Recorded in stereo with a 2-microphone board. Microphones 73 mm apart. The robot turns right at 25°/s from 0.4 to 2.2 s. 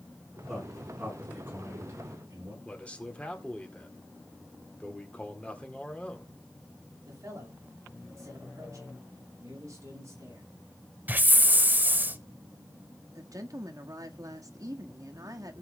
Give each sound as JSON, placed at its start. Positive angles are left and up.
{"t": 0.5, "sound": "a man speaking", "side_deg": -5, "distance_m": 6.5}
{"t": 2.6, "sound": "a man speaking", "side_deg": 15, "distance_m": 1.9}
{"t": 7.0, "sound": "a man speaking", "side_deg": -45, "distance_m": 5.5}
{"t": 11.1, "sound": "a hiss", "side_deg": -25, "distance_m": 0.8}
{"t": 13.2, "sound": "a woman speaking", "side_deg": -50, "distance_m": 1.2}